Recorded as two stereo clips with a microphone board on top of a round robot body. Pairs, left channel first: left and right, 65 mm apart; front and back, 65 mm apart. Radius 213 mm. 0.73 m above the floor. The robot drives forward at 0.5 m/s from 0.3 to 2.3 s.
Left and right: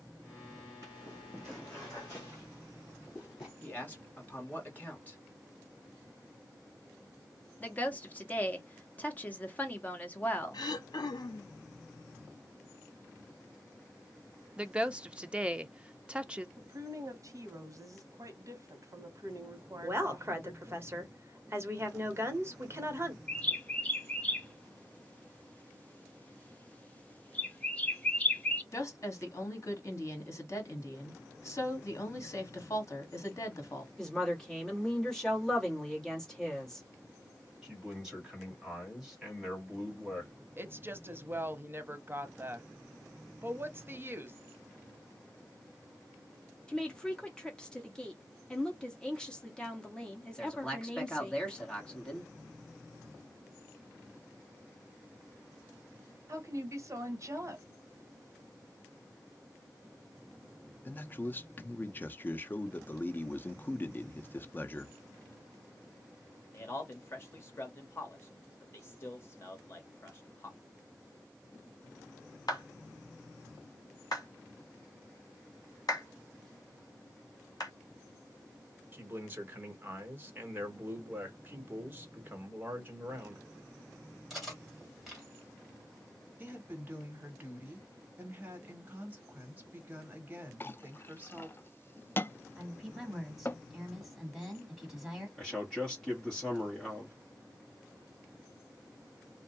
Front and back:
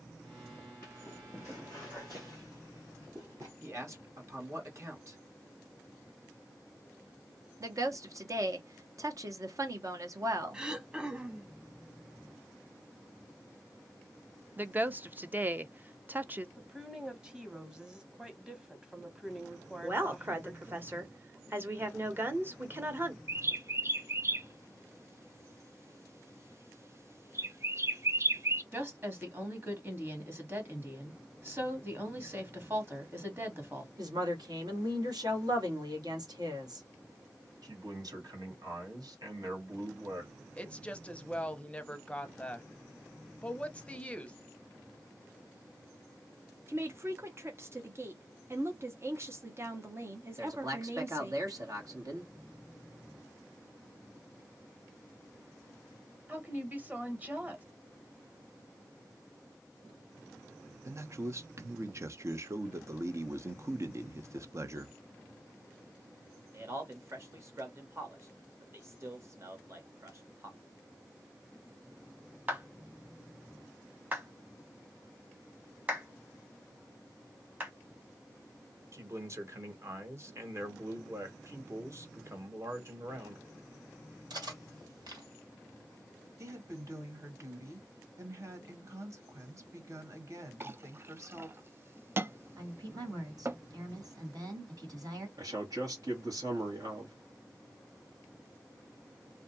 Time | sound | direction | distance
0.8 | footsteps | 50° right | 0.8 m
3.6 | a man speaking | 150° left | 1.5 m
7.6 | a woman speaking | 155° left | 1.0 m
10.5 | throat clearing | 105° left | 0.6 m
14.6 | a woman speaking | 145° right | 0.7 m
16.6 | a woman speaking | 100° right | 1.2 m
19.8 | a woman speaking | 130° right | 1.2 m
23.3 | a bird | 155° left | 0.8 m
28.7 | a woman speaking | 130° left | 1.6 m
34.0 | a woman speaking | 175° left | 1.6 m
37.6 | a man speaking | 170° right | 1.6 m
40.6 | a woman speaking | 60° right | 0.8 m
46.7 | a woman speaking | 165° left | 0.9 m
50.4 | a man speaking | 170° left | 1.5 m
56.3 | a woman speaking | 120° right | 1.4 m
60.9 | a man speaking | 145° left | 0.6 m
66.5 | a man speaking | 140° left | 1.4 m
72.5 | a clap | 115° left | 1.1 m
78.9 | a man speaking | 140° right | 1.4 m
84.3 | cutlery clinking | 175° right | 1.8 m
86.4 | a woman speaking | 145° right | 1.5 m
90.6 | a clink | 140° left | 0.5 m
92.6 | a woman speaking | 175° right | 2 m
95.4 | a man speaking | straight behind | 1.4 m